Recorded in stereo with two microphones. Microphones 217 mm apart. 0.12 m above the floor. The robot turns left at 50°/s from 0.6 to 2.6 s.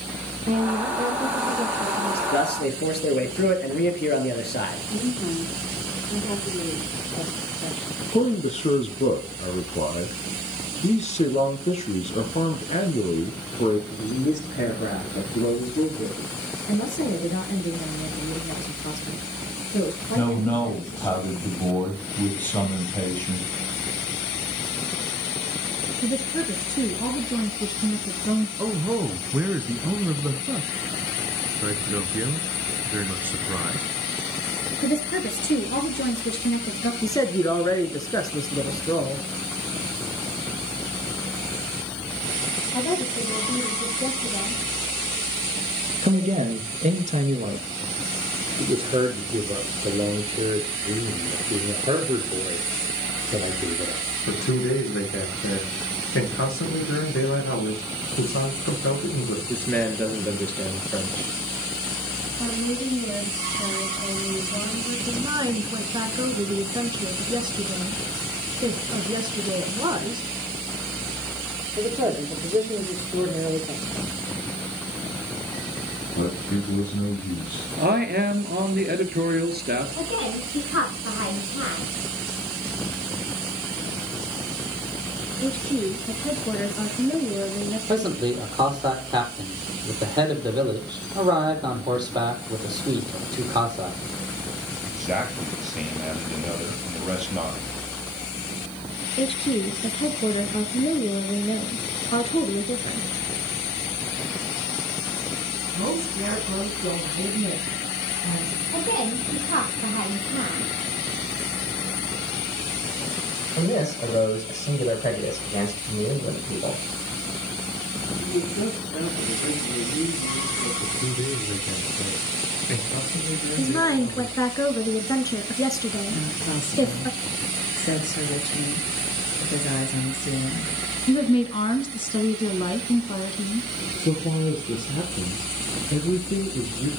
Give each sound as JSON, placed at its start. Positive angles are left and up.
{"t": 0.5, "sound": "a woman speaking", "azimuth_deg": -135, "distance_m": 2.5}
{"t": 2.3, "sound": "a man speaking", "side_deg": 55, "distance_m": 2.5}
{"t": 4.9, "sound": "a woman speaking", "side_deg": 30, "distance_m": 4.5}
{"t": 8.0, "sound": "a man speaking", "side_deg": 30, "distance_m": 1.6}
{"t": 13.9, "sound": "a woman speaking", "side_deg": 50, "distance_m": 6.0}
{"t": 16.7, "sound": "a woman speaking", "side_deg": 55, "distance_m": 3.0}
{"t": 20.1, "sound": "a man speaking", "side_deg": 10, "distance_m": 4.0}
{"t": 26.0, "sound": "a woman speaking", "side_deg": 20, "distance_m": 1.3}
{"t": 28.6, "sound": "a man speaking", "side_deg": -10, "distance_m": 1.2}
{"t": 34.8, "sound": "a woman speaking", "side_deg": 50, "distance_m": 1.8}
{"t": 37.0, "sound": "a man speaking", "side_deg": 15, "distance_m": 1.4}
{"t": 42.7, "sound": "a woman speaking", "side_deg": 15, "distance_m": 3.5}
{"t": 46.0, "sound": "a man speaking", "side_deg": -35, "distance_m": 1.5}
{"t": 48.6, "sound": "a man speaking", "side_deg": -25, "distance_m": 2.5}
{"t": 54.3, "sound": "a man speaking", "side_deg": 75, "distance_m": 4.5}
{"t": 59.5, "sound": "a man speaking", "side_deg": 5, "distance_m": 2.5}
{"t": 62.4, "sound": "a woman speaking", "side_deg": 0, "distance_m": 3.5}
{"t": 65.1, "sound": "a woman speaking", "side_deg": -20, "distance_m": 1.5}
{"t": 71.8, "sound": "a man speaking", "side_deg": -10, "distance_m": 3.5}
{"t": 76.2, "sound": "a man speaking", "side_deg": 55, "distance_m": 7.0}
{"t": 77.8, "sound": "a man speaking", "side_deg": -50, "distance_m": 1.6}
{"t": 80.0, "sound": "a woman speaking", "side_deg": 80, "distance_m": 9.0}
{"t": 85.4, "sound": "a woman speaking", "side_deg": 5, "distance_m": 1.5}
{"t": 87.9, "sound": "a man speaking", "side_deg": -20, "distance_m": 3.5}
{"t": 94.8, "sound": "a man speaking", "side_deg": 0, "distance_m": 3.0}
{"t": 99.2, "sound": "a woman speaking", "side_deg": 25, "distance_m": 1.3}
{"t": 105.7, "sound": "a woman speaking", "side_deg": 75, "distance_m": 7.0}
{"t": 108.7, "sound": "a woman speaking", "side_deg": 40, "distance_m": 4.5}
{"t": 113.6, "sound": "a man speaking", "side_deg": 35, "distance_m": 5.0}
{"t": 118.2, "sound": "a man speaking", "side_deg": 80, "distance_m": 8.5}
{"t": 120.8, "sound": "a man speaking", "side_deg": 55, "distance_m": 2.5}
{"t": 123.6, "sound": "a woman speaking", "side_deg": 15, "distance_m": 1.2}
{"t": 126.1, "sound": "a woman speaking", "side_deg": 55, "distance_m": 2.5}
{"t": 131.1, "sound": "a woman speaking", "side_deg": 25, "distance_m": 1.4}
{"t": 134.0, "sound": "a man speaking", "side_deg": 35, "distance_m": 2.5}